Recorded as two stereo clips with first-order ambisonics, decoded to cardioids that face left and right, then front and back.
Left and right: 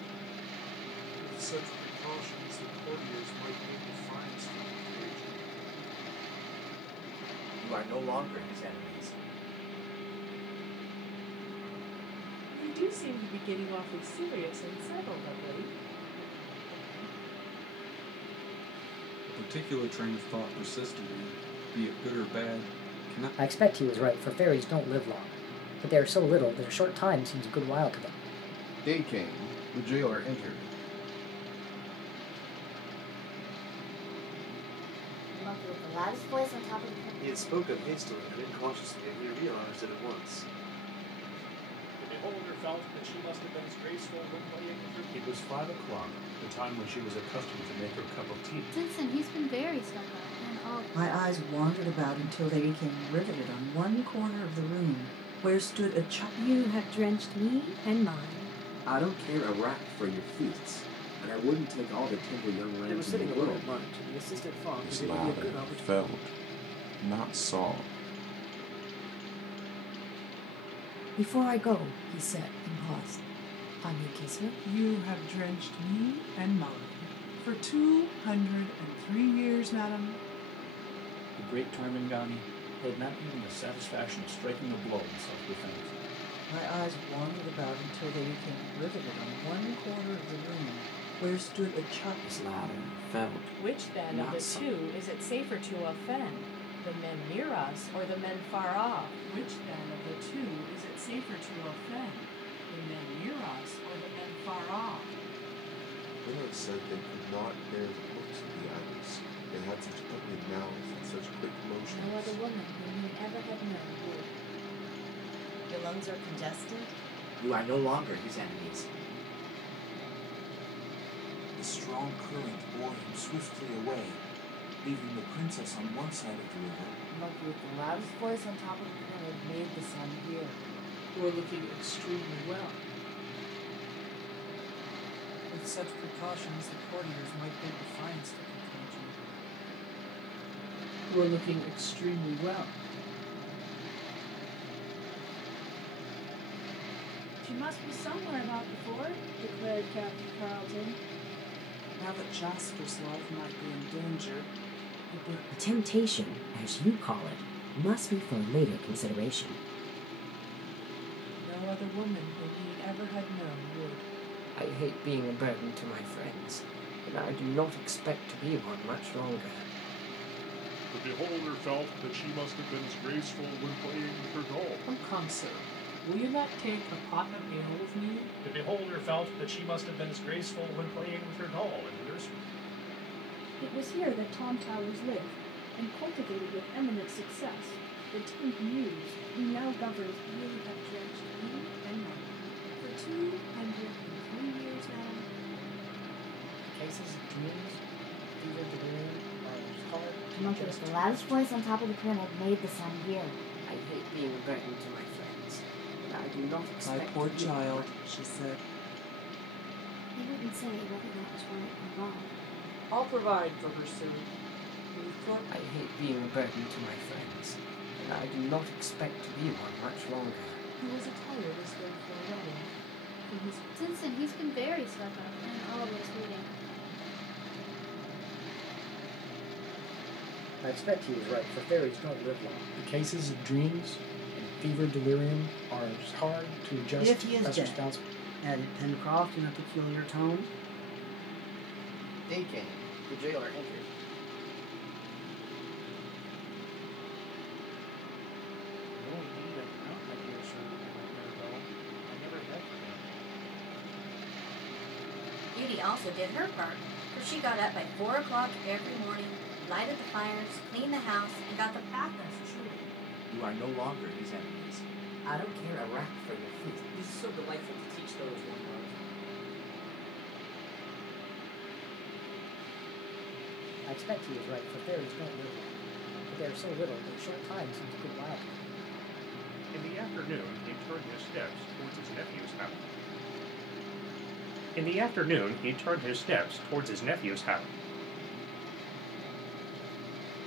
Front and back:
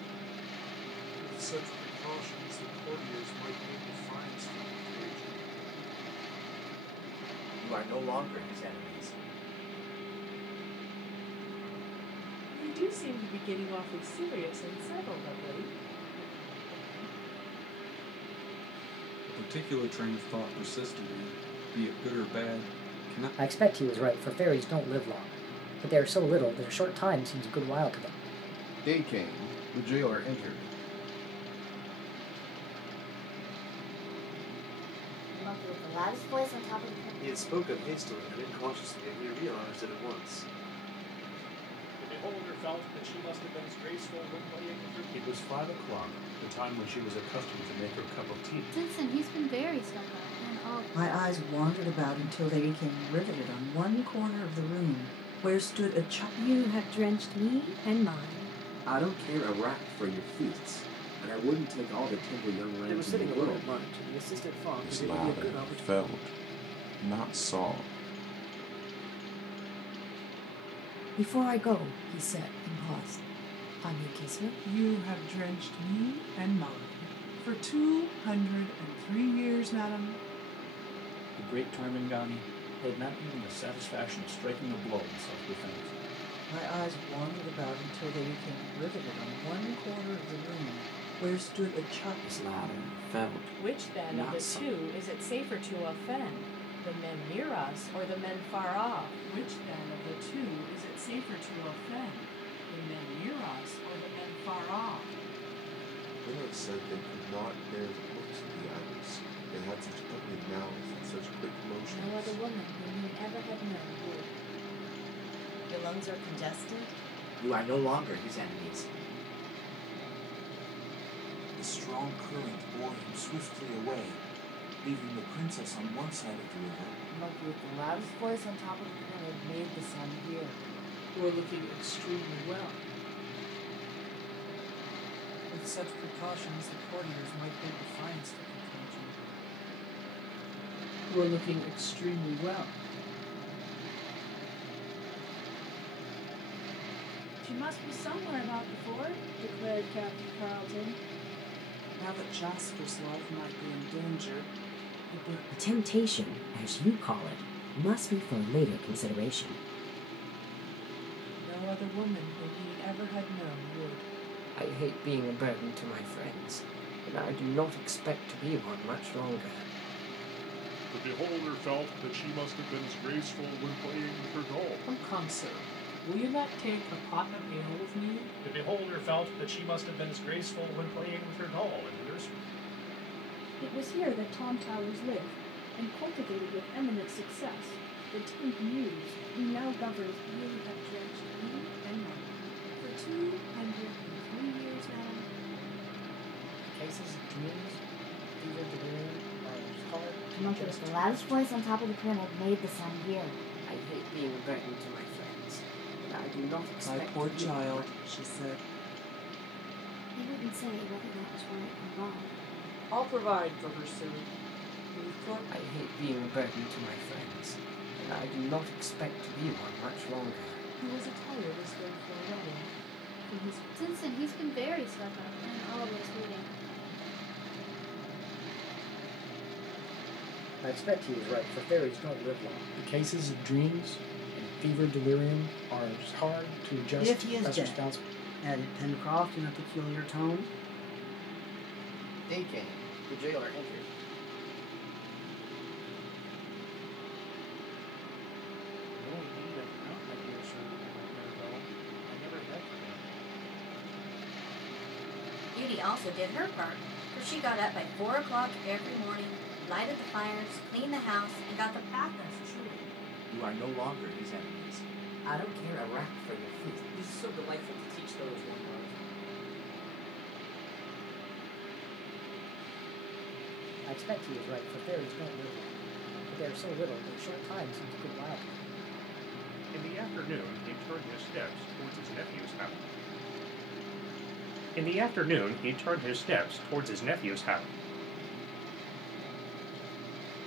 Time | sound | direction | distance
1.2 | a man speaking | 75° right | 1.2 m
7.6 | a man speaking | 40° right | 1.2 m
12.5 | a woman speaking | 80° right | 1.0 m
19.3 | a man speaking | 55° right | 0.8 m
23.4 | a man speaking | 105° left | 0.5 m
28.9 | a man speaking | 25° left | 0.7 m
35.4 | a woman speaking | 10° right | 1.5 m
37.2 | a man speaking | 65° right | 1.2 m
42.0 | a man speaking | 70° right | 1.3 m
45.1 | a man speaking | 10° right | 1.1 m
48.7 | a woman speaking | 175° left | 0.5 m
50.9 | a woman speaking | 50° right | 1.1 m
56.4 | a woman speaking | 10° right | 0.5 m
58.9 | a man speaking | 125° left | 1.1 m
62.9 | a man speaking | straight behind | 0.7 m
64.8 | a man speaking | 105° right | 0.5 m
71.2 | a woman speaking | 35° left | 0.5 m
74.7 | a woman speaking | 100° left | 0.9 m
81.4 | a man speaking | 80° right | 1.6 m
86.5 | a woman speaking | 75° left | 1.2 m
92.2 | a man speaking | 150° left | 0.9 m
93.6 | a woman speaking | 75° left | 1.2 m
99.3 | a woman speaking | 15° right | 1.8 m
106.2 | a man speaking | 100° left | 0.7 m
111.9 | a woman speaking | 100° right | 0.7 m
115.7 | a woman speaking | 30° right | 0.7 m
117.4 | a man speaking | 80° right | 1.2 m
121.6 | a man speaking | 145° left | 0.9 m
127.1 | a woman speaking | 120° right | 0.6 m
131.2 | a woman speaking | 35° left | 1.1 m
135.5 | a man speaking | 45° left | 1.0 m
141.1 | a woman speaking | 45° right | 1.0 m
147.4 | a woman speaking | 40° right | 0.8 m
152.0 | a woman speaking | straight behind | 0.9 m
155.5 | a woman speaking | 25° right | 0.5 m
161.4 | a woman speaking | 130° right | 0.9 m
164.6 | a man speaking | 130° right | 0.8 m
170.9 | a man speaking | 145° right | 0.6 m
174.9 | a woman speaking | 55° right | 1.0 m
178.4 | a man speaking | 10° right | 1.4 m
183.6 | a woman speaking | 60° right | 0.6 m
190.3 | a woman speaking | 155° right | 0.8 m
196.7 | a man speaking | 90° right | 1.1 m
200.4 | a woman speaking | 40° left | 0.5 m
203.7 | a man speaking | 80° right | 1.3 m
206.8 | a woman speaking | 80° left | 0.7 m
210.2 | a woman speaking | 5° right | 1.6 m
212.9 | a woman speaking | 75° right | 1.5 m
215.5 | a man speaking | 75° left | 1.2 m
220.8 | a woman speaking | 65° right | 0.6 m
223.8 | a woman speaking | 80° left | 1.3 m
230.6 | a man speaking | 65° right | 1.0 m
232.8 | a man speaking | straight ahead | 0.9 m
237.0 | a man speaking | 65° right | 0.9 m
242.3 | a man speaking | 40° right | 1.4 m
249.0 | a man speaking | 85° left | 1.2 m
255.6 | a woman speaking | 65° right | 1.3 m
261.9 | a woman speaking | 10° right | 1.7 m
263.3 | a man speaking | 130° left | 0.6 m
265.2 | a man speaking | 5° right | 1.5 m
266.9 | a man speaking | 75° right | 1.2 m
273.9 | a man speaking | 145° left | 0.5 m
279.7 | a man speaking | 125° right | 0.6 m
284.8 | a man speaking | 125° right | 0.6 m